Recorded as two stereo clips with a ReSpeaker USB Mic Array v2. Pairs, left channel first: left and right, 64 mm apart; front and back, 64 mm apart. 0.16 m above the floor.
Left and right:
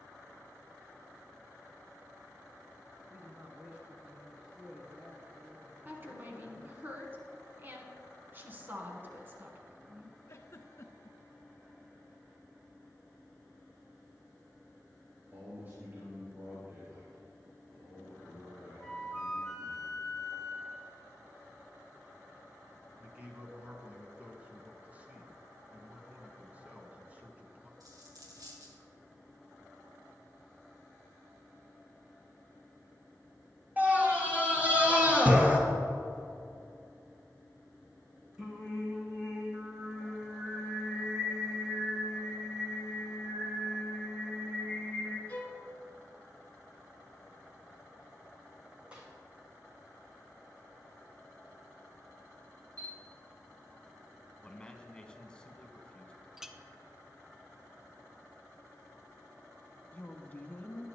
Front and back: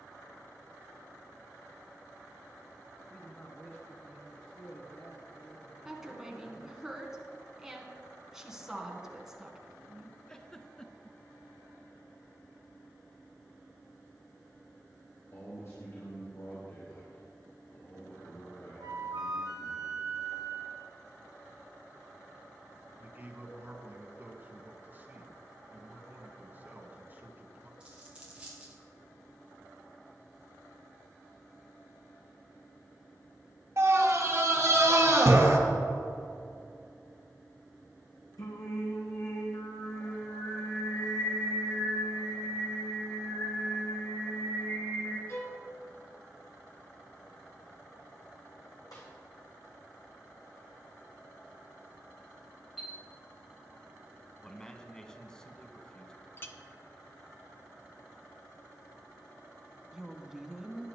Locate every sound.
3.1 s a man speaking: 65° right, 1.4 m; by 6.8 s 5° right, 4 m
5.8 s a woman speaking: 105° right, 1.9 m
10.3 s a giggle: 75° left, 0.7 m
15.3 s a man speaking: 35° right, 4 m
18.8 s a flute: straight behind, 2.5 m
23.0 s a man speaking: 140° right, 1.9 m
27.8 s a dropped coin: 105° right, 4.5 m
33.8 s a scream: 150° right, 3 m
38.4 s singing: 10° right, 3 m
45.3 s a violin: 30° left, 1.7 m
48.9 s a snare drum: 15° right, 3.5 m
52.8 s a chime: 95° right, 2.5 m
54.4 s a man speaking: 50° left, 1.0 m
56.4 s a clink: 10° right, 0.7 m
59.9 s a woman speaking: 105° left, 1.1 m